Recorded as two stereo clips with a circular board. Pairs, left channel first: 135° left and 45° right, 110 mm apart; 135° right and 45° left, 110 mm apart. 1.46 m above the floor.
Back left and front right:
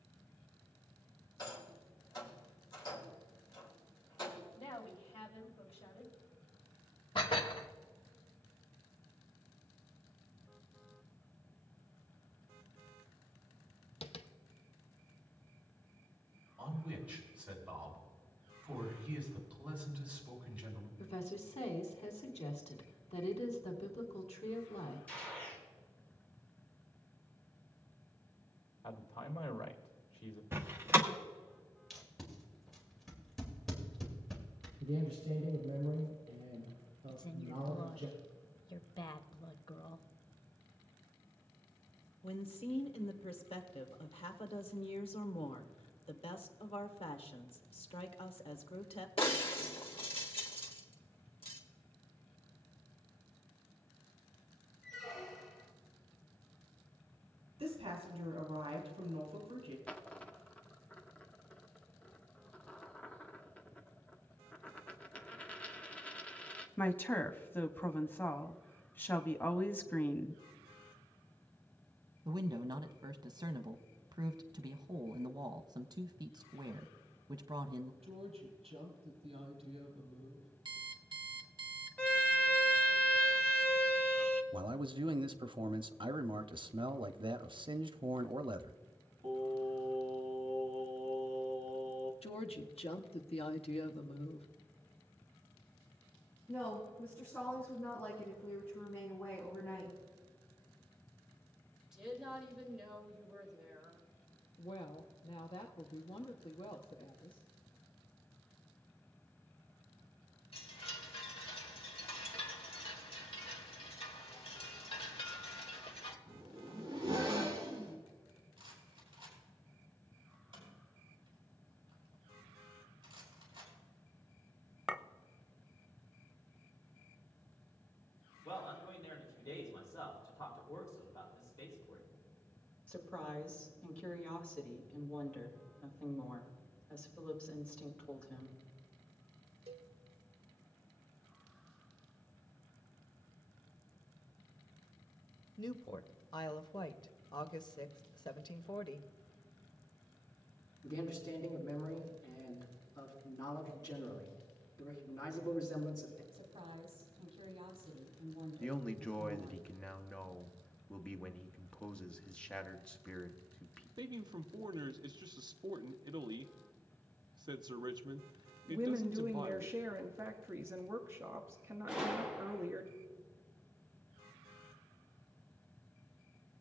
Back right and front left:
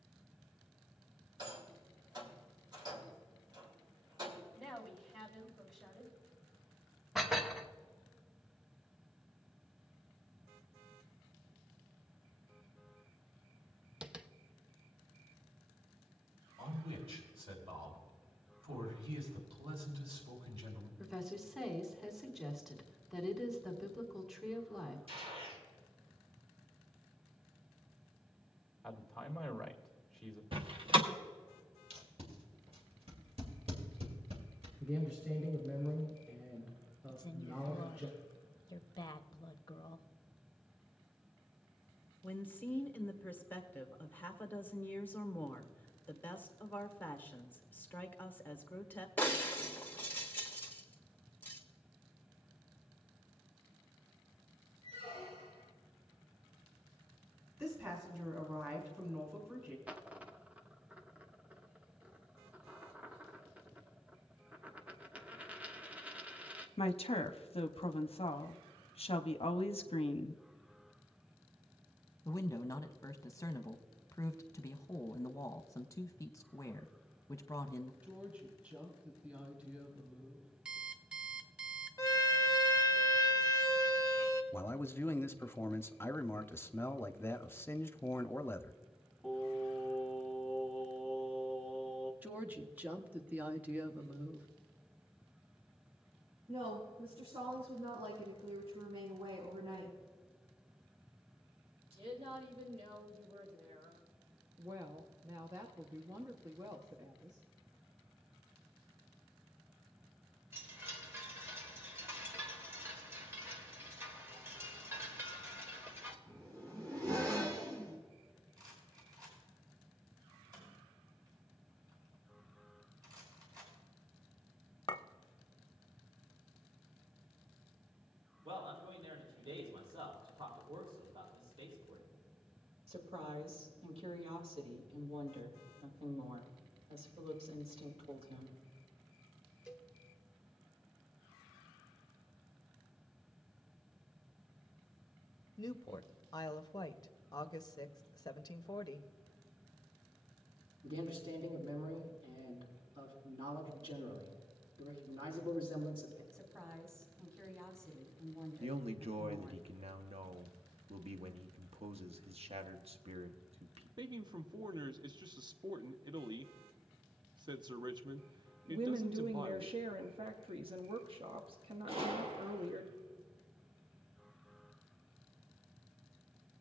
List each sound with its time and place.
1.4 s a rattle: 90° left, 2 m
4.5 s a woman speaking: 120° left, 2 m
7.2 s dishes clattering: 130° left, 1.0 m
14.0 s tapping: 125° left, 0.5 m
16.6 s a man speaking: 30° left, 3.5 m
21.0 s a woman speaking: 130° left, 1.8 m
25.1 s a gunshot: 60° left, 2.5 m
28.8 s a man speaking: 140° left, 1.9 m
30.5 s a door slam: 20° left, 0.9 m
31.9 s tape being pulled: 45° left, 2.5 m
34.8 s a man speaking: 30° right, 2.5 m
37.1 s a woman speaking: straight behind, 0.8 m
42.2 s a woman speaking: 155° left, 1.2 m
49.2 s breaking glass: 155° left, 1.5 m
54.8 s a squeak: 50° left, 1.7 m
57.6 s a woman speaking: 20° right, 4 m
59.9 s a dropped coin: 90° left, 0.7 m
66.8 s a woman speaking: 155° right, 0.6 m
72.2 s a man speaking: 85° right, 0.6 m
78.0 s a woman speaking: 30° right, 4.5 m
80.7 s an alarm clock: 30° right, 0.8 m
82.0 s a violin: 160° right, 0.8 m
84.5 s a man speaking: 70° right, 0.6 m
89.2 s singing: 35° right, 1.4 m
92.2 s a woman speaking: 120° left, 0.8 m
96.5 s a woman speaking: 65° left, 4.5 m
101.9 s a woman speaking: 40° left, 2.5 m
104.6 s a woman speaking: 100° left, 0.8 m
110.5 s a chime: 110° left, 1.4 m
116.3 s a zipper: straight ahead, 2.5 m
118.6 s a rattle: 5° right, 4.5 m
124.9 s a clink: 125° right, 0.6 m
128.4 s a man speaking: 80° left, 3 m
132.9 s a woman speaking: 60° left, 2.5 m
139.7 s a cowbell: 35° right, 0.8 m
145.6 s a woman speaking: straight behind, 0.7 m
150.8 s a man speaking: 80° left, 4 m
156.3 s a woman speaking: 15° right, 3 m
158.6 s a man speaking: 55° left, 0.8 m
164.0 s a man speaking: straight ahead, 0.6 m
168.7 s a woman speaking: 20° left, 0.9 m
171.9 s a gunshot: 35° left, 1.3 m